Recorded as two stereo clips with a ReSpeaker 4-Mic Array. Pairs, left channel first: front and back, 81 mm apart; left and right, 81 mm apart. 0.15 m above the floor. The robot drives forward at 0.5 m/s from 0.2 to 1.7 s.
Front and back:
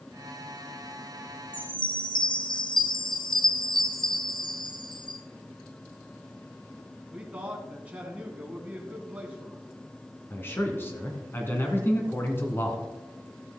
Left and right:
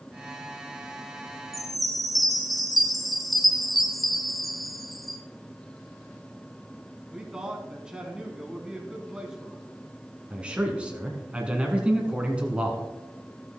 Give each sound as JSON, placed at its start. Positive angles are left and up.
{"t": 1.5, "sound": "a chime", "azimuth_deg": 0, "distance_m": 1.0}
{"t": 7.1, "sound": "a man speaking", "azimuth_deg": -150, "distance_m": 1.1}
{"t": 10.3, "sound": "a man speaking", "azimuth_deg": -25, "distance_m": 1.5}